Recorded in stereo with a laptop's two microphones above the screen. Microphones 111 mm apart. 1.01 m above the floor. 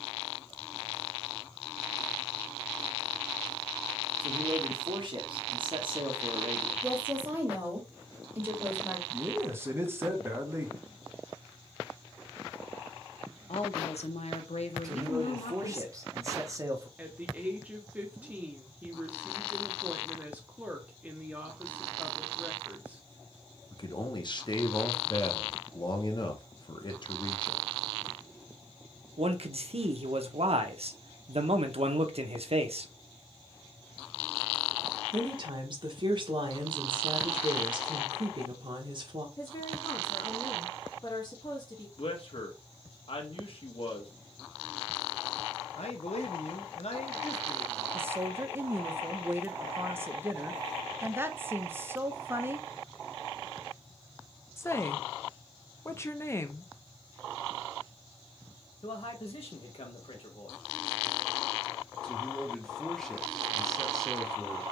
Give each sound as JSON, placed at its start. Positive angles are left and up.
{"t": 4.2, "sound": "a man speaking", "side_deg": -45, "distance_m": 1.5}
{"t": 6.8, "sound": "a woman speaking", "side_deg": -20, "distance_m": 2.0}
{"t": 9.1, "sound": "a man speaking", "side_deg": -20, "distance_m": 1.2}
{"t": 13.5, "sound": "a woman speaking", "side_deg": 70, "distance_m": 0.7}
{"t": 14.8, "sound": "a man speaking", "side_deg": -30, "distance_m": 1.0}
{"t": 17.0, "sound": "a woman speaking", "side_deg": -15, "distance_m": 0.7}
{"t": 23.7, "sound": "a man speaking", "side_deg": 45, "distance_m": 0.8}
{"t": 29.2, "sound": "a man speaking", "side_deg": -65, "distance_m": 0.6}
{"t": 35.1, "sound": "a woman speaking", "side_deg": -45, "distance_m": 1.0}
{"t": 39.4, "sound": "a woman speaking", "side_deg": 40, "distance_m": 1.6}
{"t": 42.0, "sound": "a man speaking", "side_deg": 55, "distance_m": 1.0}
{"t": 45.8, "sound": "a man speaking", "side_deg": 70, "distance_m": 0.6}
{"t": 47.9, "sound": "a woman speaking", "side_deg": -20, "distance_m": 0.6}
{"t": 54.6, "sound": "a woman speaking", "side_deg": 25, "distance_m": 0.6}
{"t": 58.8, "sound": "a man speaking", "side_deg": 65, "distance_m": 1.0}
{"t": 62.0, "sound": "a man speaking", "side_deg": 5, "distance_m": 0.8}